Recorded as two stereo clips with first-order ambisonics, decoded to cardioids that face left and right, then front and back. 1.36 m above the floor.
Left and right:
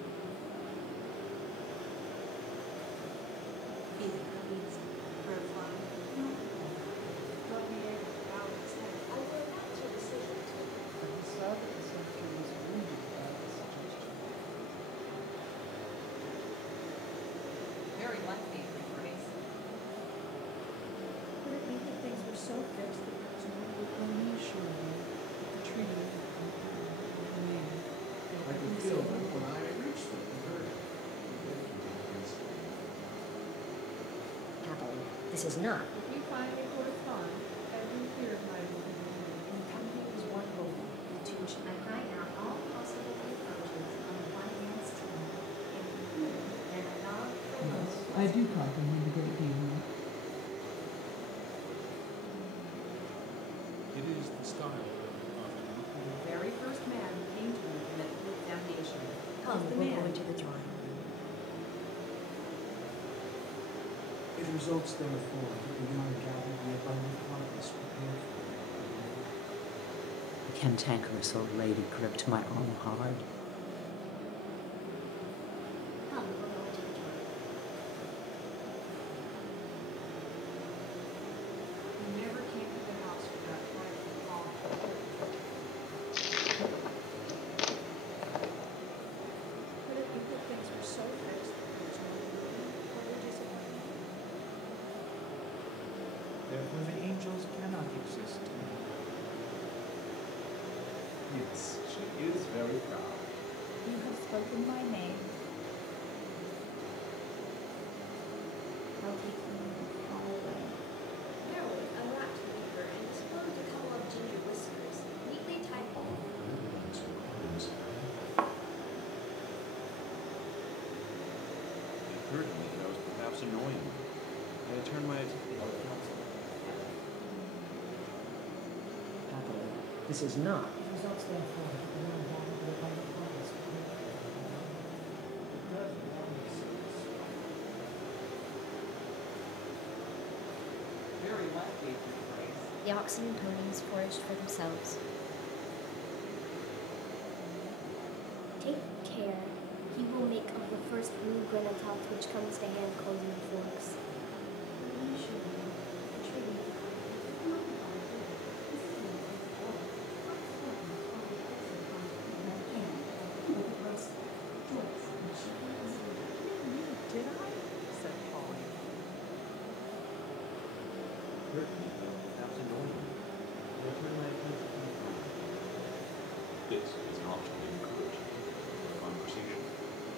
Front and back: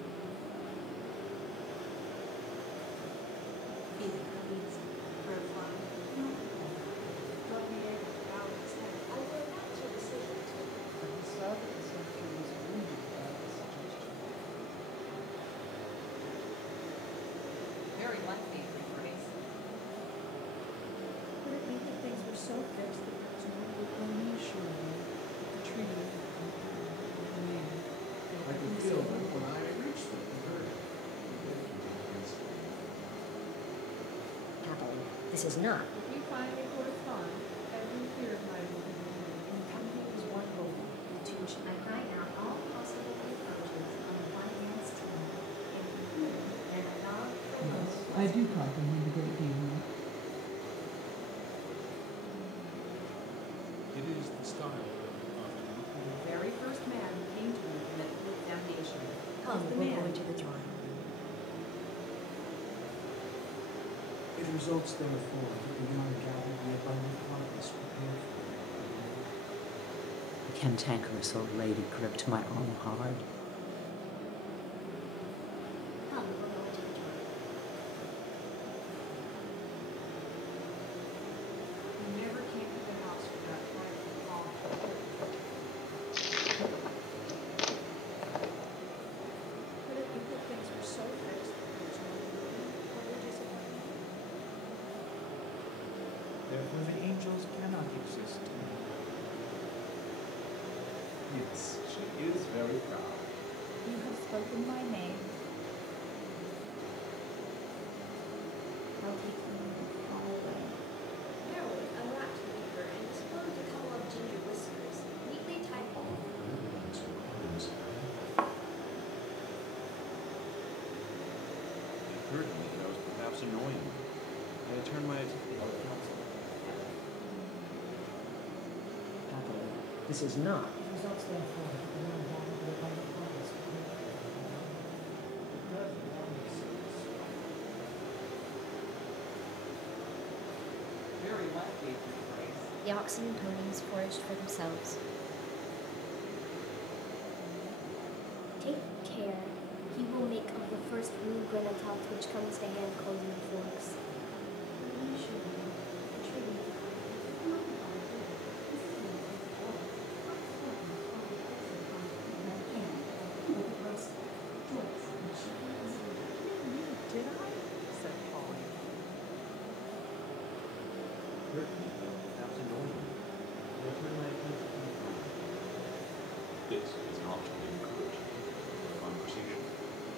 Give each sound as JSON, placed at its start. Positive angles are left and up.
{"t": 4.0, "sound": "a woman speaking", "azimuth_deg": -65, "distance_m": 1.5}
{"t": 5.9, "sound": "a woman speaking", "azimuth_deg": -35, "distance_m": 4.5}
{"t": 7.5, "sound": "a woman speaking", "azimuth_deg": -40, "distance_m": 4.0}
{"t": 9.1, "sound": "a woman speaking", "azimuth_deg": 65, "distance_m": 3.0}
{"t": 11.0, "sound": "a woman speaking", "azimuth_deg": -85, "distance_m": 0.7}
{"t": 18.0, "sound": "a woman speaking", "azimuth_deg": 15, "distance_m": 2.5}
{"t": 21.4, "sound": "a woman speaking", "azimuth_deg": 15, "distance_m": 1.6}
{"t": 24.0, "sound": "a woman speaking", "azimuth_deg": -75, "distance_m": 0.8}
{"t": 28.4, "sound": "a man speaking", "azimuth_deg": 10, "distance_m": 1.2}
{"t": 30.3, "sound": "a man speaking", "azimuth_deg": -30, "distance_m": 4.0}
{"t": 34.6, "sound": "a woman speaking", "azimuth_deg": 5, "distance_m": 0.8}
{"t": 35.9, "sound": "a woman speaking", "azimuth_deg": -115, "distance_m": 1.3}
{"t": 39.5, "sound": "a woman speaking", "azimuth_deg": 50, "distance_m": 2.0}
{"t": 41.6, "sound": "a woman speaking", "azimuth_deg": -10, "distance_m": 3.5}
{"t": 47.6, "sound": "a woman speaking", "azimuth_deg": 115, "distance_m": 0.8}
{"t": 53.9, "sound": "a man speaking", "azimuth_deg": -110, "distance_m": 1.1}
{"t": 55.9, "sound": "a woman speaking", "azimuth_deg": 40, "distance_m": 1.6}
{"t": 59.4, "sound": "a woman speaking", "azimuth_deg": 95, "distance_m": 0.9}
{"t": 64.4, "sound": "a woman speaking", "azimuth_deg": 20, "distance_m": 2.5}
{"t": 70.5, "sound": "a woman speaking", "azimuth_deg": 65, "distance_m": 0.5}
{"t": 76.1, "sound": "a woman speaking", "azimuth_deg": -10, "distance_m": 2.0}
{"t": 82.0, "sound": "a woman speaking", "azimuth_deg": -35, "distance_m": 5.0}
{"t": 84.6, "sound": "a splash", "azimuth_deg": 50, "distance_m": 0.7}
{"t": 89.9, "sound": "a woman speaking", "azimuth_deg": -85, "distance_m": 1.1}
{"t": 96.5, "sound": "a man speaking", "azimuth_deg": -15, "distance_m": 1.1}
{"t": 101.3, "sound": "a man speaking", "azimuth_deg": 40, "distance_m": 1.5}
{"t": 103.8, "sound": "a woman speaking", "azimuth_deg": 110, "distance_m": 0.7}
{"t": 109.0, "sound": "a woman speaking", "azimuth_deg": -40, "distance_m": 4.5}
{"t": 111.4, "sound": "a woman speaking", "azimuth_deg": 85, "distance_m": 3.0}
{"t": 115.9, "sound": "a man speaking", "azimuth_deg": 70, "distance_m": 2.5}
{"t": 118.4, "sound": "a thud", "azimuth_deg": -95, "distance_m": 0.7}
{"t": 122.1, "sound": "a man speaking", "azimuth_deg": 50, "distance_m": 0.8}
{"t": 125.5, "sound": "a man speaking", "azimuth_deg": 25, "distance_m": 3.0}
{"t": 129.3, "sound": "a woman speaking", "azimuth_deg": -45, "distance_m": 0.6}
{"t": 130.8, "sound": "a woman speaking", "azimuth_deg": -110, "distance_m": 3.0}
{"t": 135.5, "sound": "a man speaking", "azimuth_deg": 45, "distance_m": 3.0}
{"t": 141.2, "sound": "a woman speaking", "azimuth_deg": 60, "distance_m": 1.3}
{"t": 142.8, "sound": "a woman speaking", "azimuth_deg": 115, "distance_m": 0.6}
{"t": 148.6, "sound": "a woman speaking", "azimuth_deg": -80, "distance_m": 1.1}
{"t": 154.8, "sound": "a woman speaking", "azimuth_deg": 60, "distance_m": 5.0}
{"t": 157.3, "sound": "a woman speaking", "azimuth_deg": 65, "distance_m": 1.5}
{"t": 162.4, "sound": "a woman speaking", "azimuth_deg": 85, "distance_m": 2.0}
{"t": 166.4, "sound": "a woman speaking", "azimuth_deg": 50, "distance_m": 0.6}
{"t": 171.3, "sound": "a man speaking", "azimuth_deg": 70, "distance_m": 0.9}
{"t": 176.7, "sound": "a man speaking", "azimuth_deg": 65, "distance_m": 1.9}